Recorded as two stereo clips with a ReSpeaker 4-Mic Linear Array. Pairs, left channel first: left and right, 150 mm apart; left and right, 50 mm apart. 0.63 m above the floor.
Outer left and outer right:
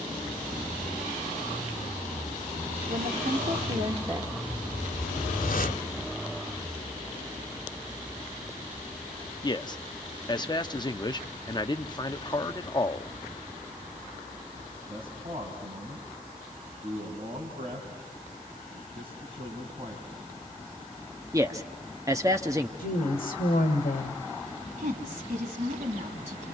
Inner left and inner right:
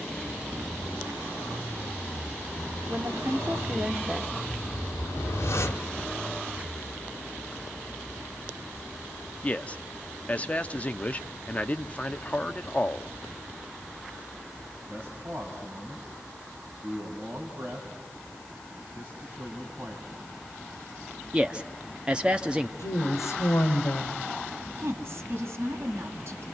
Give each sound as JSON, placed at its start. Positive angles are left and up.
{"t": 2.9, "sound": "a woman speaking", "side_deg": -60, "distance_m": 2.0}
{"t": 4.5, "sound": "a whoosh", "side_deg": 70, "distance_m": 2.0}
{"t": 9.4, "sound": "a man speaking", "side_deg": 30, "distance_m": 0.8}
{"t": 14.9, "sound": "a man speaking", "side_deg": -40, "distance_m": 4.5}
{"t": 21.3, "sound": "a man speaking", "side_deg": -20, "distance_m": 0.8}
{"t": 22.8, "sound": "a woman speaking", "side_deg": 75, "distance_m": 2.0}
{"t": 24.8, "sound": "a woman speaking", "side_deg": -50, "distance_m": 4.5}